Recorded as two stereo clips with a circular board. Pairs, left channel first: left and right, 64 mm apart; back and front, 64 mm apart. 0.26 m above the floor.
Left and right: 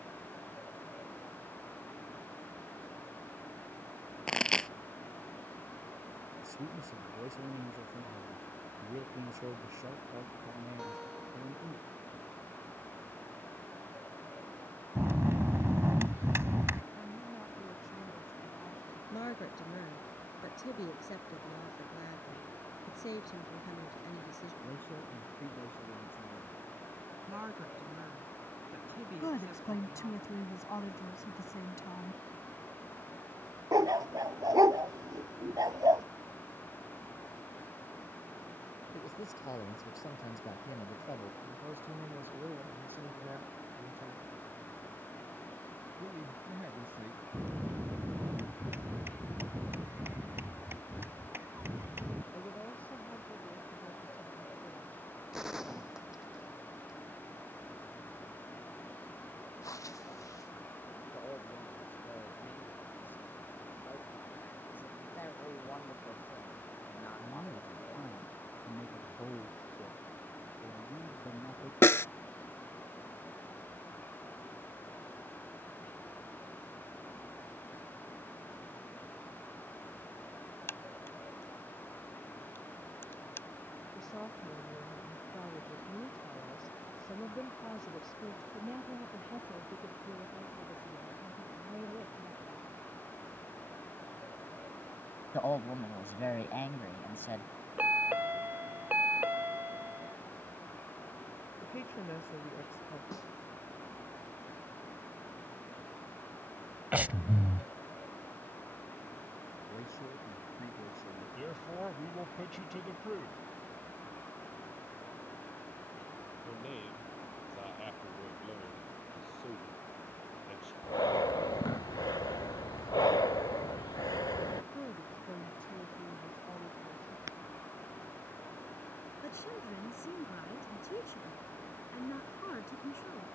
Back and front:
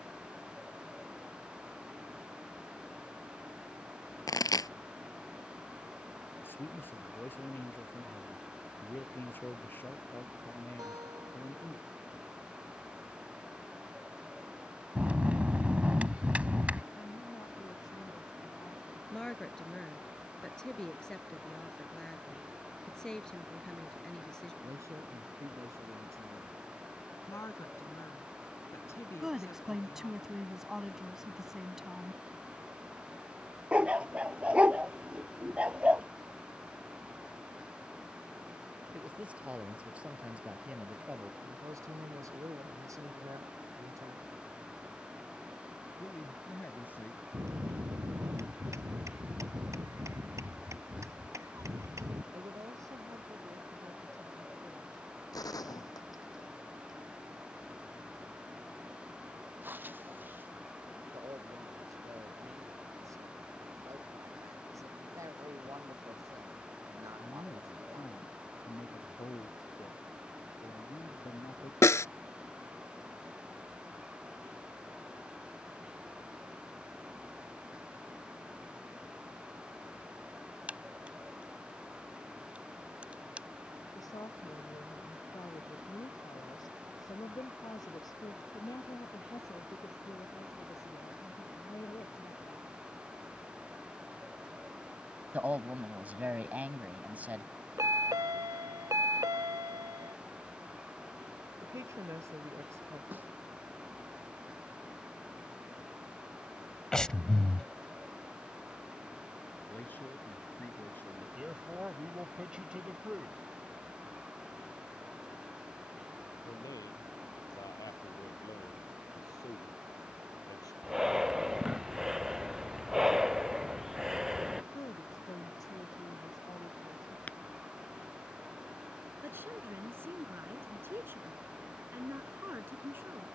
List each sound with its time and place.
4.3 s a pop: 170° left
6.4 s a man speaking: 125° right
10.8 s a guitar: 10° right
14.9 s a bell: 60° right
16.9 s a woman speaking: straight behind
19.1 s a woman speaking: 100° left
24.6 s a man speaking: 35° left
27.3 s a woman speaking: 145° right
29.2 s a woman speaking: 80° left
33.7 s a dog barking: 70° right
38.9 s a man speaking: 70° left
41.4 s a man speaking: 30° right
46.0 s a man speaking: 135° right
47.3 s a bell: 35° right
52.3 s a woman speaking: 25° left
55.3 s a gunshot: 170° right
59.6 s breathing: 60° left
61.1 s a man speaking: 30° left
67.2 s a man speaking: 165° left
71.8 s a snare drum: 140° left
80.7 s a crack: 60° left
84.0 s a woman speaking: 175° left
88.5 s a woman speaking: 155° right
95.3 s a man speaking: 50° left
97.8 s a chime: 25° right
101.6 s a woman speaking: 40° left
103.1 s a snare drum: 60° left
106.9 s breathing: 115° right
109.7 s a man speaking: 120° left
111.3 s a man speaking: straight ahead
116.5 s a man speaking: 175° left
120.8 s breathing: 80° left
124.7 s a woman speaking: 165° left
127.3 s tapping: 115° right
129.2 s a woman speaking: 50° left